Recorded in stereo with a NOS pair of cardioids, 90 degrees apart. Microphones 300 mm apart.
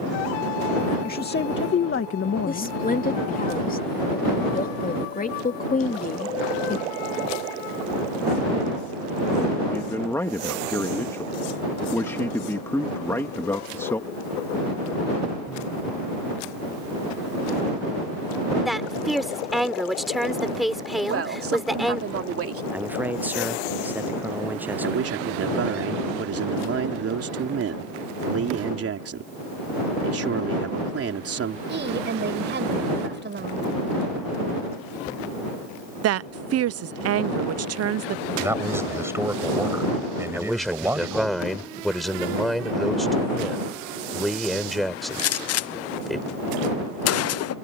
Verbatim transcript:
You shall say whatever you like in the morning. This splendid palace, built by the grateful Queen Bee. You've been right about Carrie Mitchell. Was she to be proved right about the soul? That fiercest anger which turns the face pale well, was the anger. I'm afraid, sir, that the Colonel Winchester. I wish I could divine what is in the mind of those two men, Lee and Jackson. They surely have a plan of some... E and Lady Henry were left alone. That fiercest anger which turns the... That was historical order. And I wish I could divine what is in the mind of those two men, Lee and Jackson. It...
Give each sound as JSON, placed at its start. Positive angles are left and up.
{"t": 1.0, "sound": "a woman speaking", "azimuth_deg": 30}
{"t": 2.5, "sound": "a woman speaking", "azimuth_deg": 30}
{"t": 9.7, "sound": "a man speaking", "azimuth_deg": 10}
{"t": 18.6, "sound": "a woman speaking", "azimuth_deg": 0}
{"t": 21.0, "sound": "a woman speaking", "azimuth_deg": -50}
{"t": 22.7, "sound": "a man speaking", "azimuth_deg": -5}
{"t": 24.8, "sound": "a man speaking", "azimuth_deg": -50}
{"t": 31.7, "sound": "a woman speaking", "azimuth_deg": -35}
{"t": 36.0, "sound": "a woman speaking", "azimuth_deg": -55}
{"t": 38.4, "sound": "a man speaking", "azimuth_deg": -10}
{"t": 40.3, "sound": "a man speaking", "azimuth_deg": 0}
{"t": 45.2, "sound": "a gunshot", "azimuth_deg": 55}